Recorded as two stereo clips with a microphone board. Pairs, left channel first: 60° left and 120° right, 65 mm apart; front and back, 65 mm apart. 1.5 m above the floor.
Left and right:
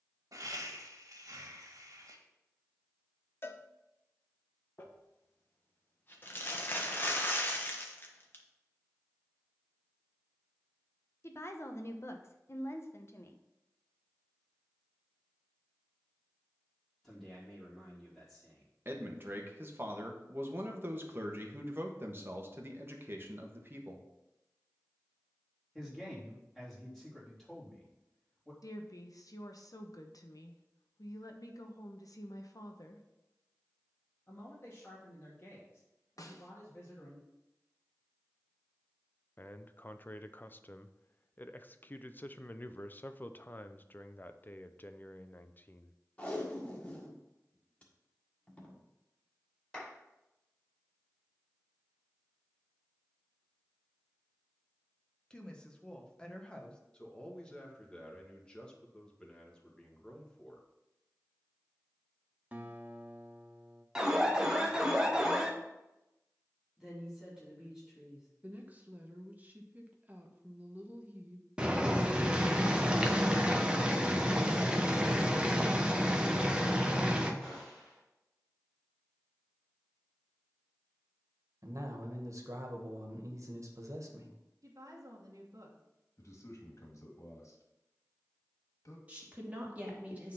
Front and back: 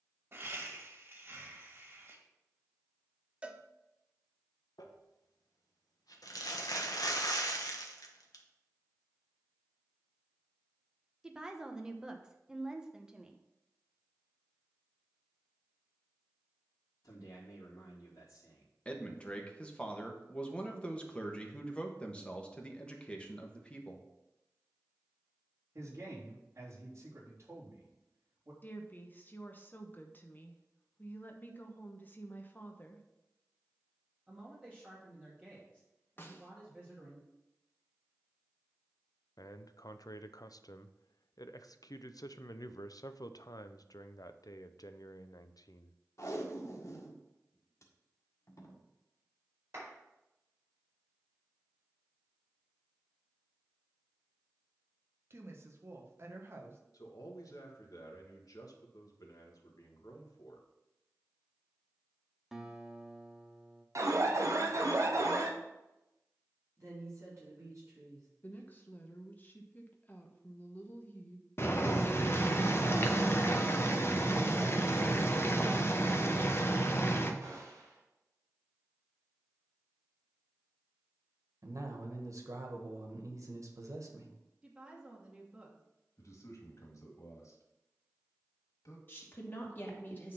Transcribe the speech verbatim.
She buys all the new books and lends them to me. Someday I may remind you of that saying. Edmund Drake, his father, was one of those clergy who devote themselves to the education of the people. His game, as he'd secretly told me, was Dear Beast, you are so good to me. Will you let me go home to see my father? The moment they sharpened their gaze, and he brought his visitor in. And, contrary to custom, it executed such a maneuver several times during that day of January nineteenth. To Missus Wolf at her house. So always after that, I knew just what those bananas were being grown for. Then he said to the beech trees, The next letter which she picked out from the little heap. And now an indescribable uneasiness possessed me. She buys all the new books. The decision comes at last. She could not yet meet his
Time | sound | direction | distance
0.3 | laughter | 130° right | 1.6 m
3.4 | a cowbell | 110° left | 0.7 m
4.8 | crumpling | 5° left | 1.3 m
11.2 | a woman speaking | 105° left | 1.0 m
17.0 | a man speaking | 20° right | 2.5 m
18.9 | a man speaking | 70° right | 1.4 m
25.8 | a man speaking | 140° left | 3.5 m
28.6 | a woman speaking | 60° left | 1.0 m
34.3 | a man speaking | 110° left | 2 m
36.2 | a snare drum | 55° left | 1.0 m
39.4 | a man speaking | 5° left | 0.6 m
46.2 | tape being pulled | straight ahead | 1.6 m
49.7 | a clap | 135° left | 4.5 m
55.3 | a woman speaking | 135° left | 1.4 m
56.9 | a man speaking | 15° right | 1.7 m
62.5 | a guitar | 105° right | 1.0 m
64.0 | an alarm | 160° left | 1.2 m
66.8 | a woman speaking | 150° left | 4.5 m
68.4 | a woman speaking | 60° right | 1.0 m
71.6 | boiling | 45° right | 1.0 m
77.4 | a gunshot | 145° left | 4 m
81.6 | a man speaking | 150° right | 1.6 m
84.6 | a woman speaking | 100° right | 1.4 m
86.2 | a man speaking | 30° left | 2.0 m
89.1 | a woman speaking | 55° right | 2.5 m